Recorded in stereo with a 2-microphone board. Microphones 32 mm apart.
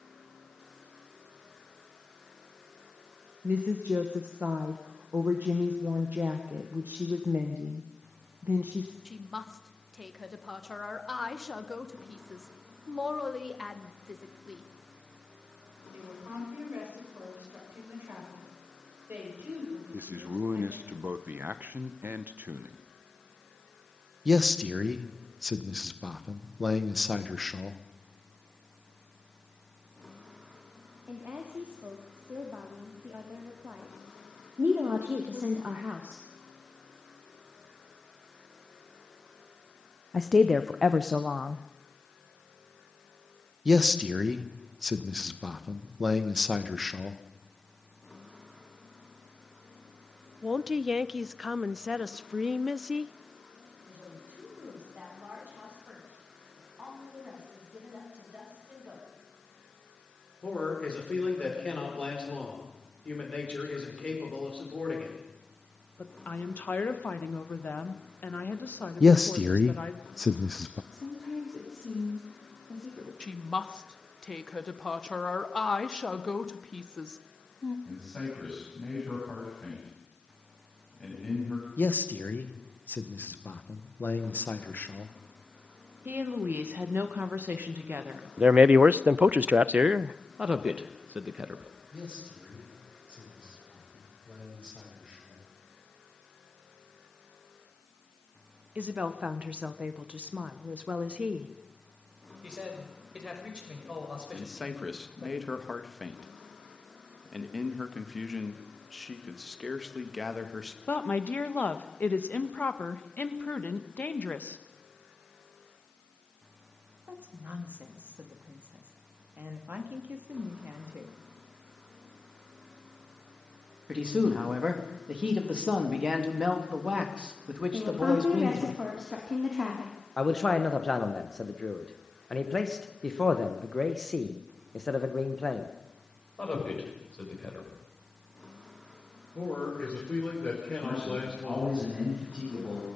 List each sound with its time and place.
3.4 s a woman speaking: 75° right (ahead or behind), 1.5 m
9.1 s a woman speaking: 20° right (ahead or behind), 1.5 m
15.9 s a woman speaking: 85° right, 6.5 m
19.9 s a man speaking: 75° right (ahead or behind), 1.0 m
24.2 s a man speaking: 20° right (ahead or behind), 1.4 m
31.1 s a woman speaking: 75° right (ahead or behind), 2.5 m
34.6 s a woman speaking: 75° right (ahead or behind), 1.8 m
40.1 s a woman speaking: centre (ahead or behind), 0.7 m
43.6 s a man speaking: 20° right (ahead or behind), 1.3 m
50.4 s a woman speaking: 20° right (ahead or behind), 0.6 m
53.9 s a woman speaking: 60° right (ahead or behind), 10 m
60.4 s a man speaking: 35° left (ahead or behind), 5.5 m
66.0 s a woman speaking: 60° left (ahead or behind), 1.6 m
69.0 s a man speaking: 20° left (ahead or behind), 0.5 m
70.9 s a woman speaking: 30° left (ahead or behind), 4 m
73.2 s a woman speaking: 25° left (ahead or behind), 1.2 m
77.8 s a man speaking: 25° left (ahead or behind), 8 m
81.8 s a man speaking: 65° left (ahead or behind), 1.6 m
86.0 s a woman speaking: 80° right, 1.9 m
88.4 s a man speaking: 50° right (ahead or behind), 0.6 m
90.4 s a man speaking: 40° right (ahead or behind), 1.0 m
91.9 s a man speaking: 35° right (ahead or behind), 9 m
98.8 s a woman speaking: 40° right (ahead or behind), 1.3 m
102.4 s a man speaking: 25° right (ahead or behind), 5.5 m
104.3 s a man speaking: 5° left (ahead or behind), 1.8 m
110.9 s a woman speaking: 55° left (ahead or behind), 1.3 m
117.1 s a woman speaking: 80° right, 2.5 m
123.9 s a man speaking: 30° right (ahead or behind), 3 m
127.7 s a woman speaking: 30° right (ahead or behind), 2.5 m
130.2 s a man speaking: 25° left (ahead or behind), 1.2 m
136.4 s a man speaking: 40° left (ahead or behind), 7 m
139.3 s a man speaking: 45° left (ahead or behind), 5.5 m
140.8 s a man speaking: 45° right (ahead or behind), 9.5 m